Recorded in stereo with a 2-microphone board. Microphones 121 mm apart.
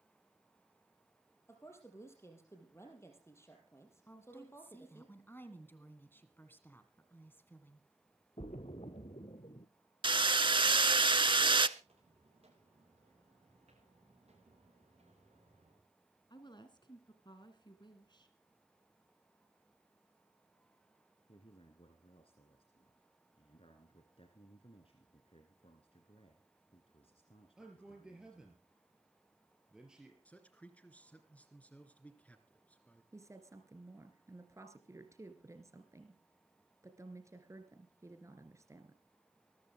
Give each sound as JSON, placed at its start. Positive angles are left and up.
{"t": 1.5, "sound": "a woman speaking", "side_deg": 20, "distance_m": 4.5}
{"t": 4.1, "sound": "a woman speaking", "side_deg": 15, "distance_m": 1.8}
{"t": 8.4, "sound": "a splash", "side_deg": 65, "distance_m": 1.2}
{"t": 10.0, "sound": "hammering", "side_deg": -45, "distance_m": 0.5}
{"t": 11.8, "sound": "footsteps", "side_deg": -55, "distance_m": 9.0}
{"t": 16.3, "sound": "a woman speaking", "side_deg": 40, "distance_m": 1.6}
{"t": 21.3, "sound": "a man speaking", "side_deg": 55, "distance_m": 2.0}
{"t": 27.6, "sound": "a man speaking", "side_deg": -5, "distance_m": 3.0}
{"t": 30.2, "sound": "a man speaking", "side_deg": 10, "distance_m": 2.5}
{"t": 33.1, "sound": "a woman speaking", "side_deg": -25, "distance_m": 2.5}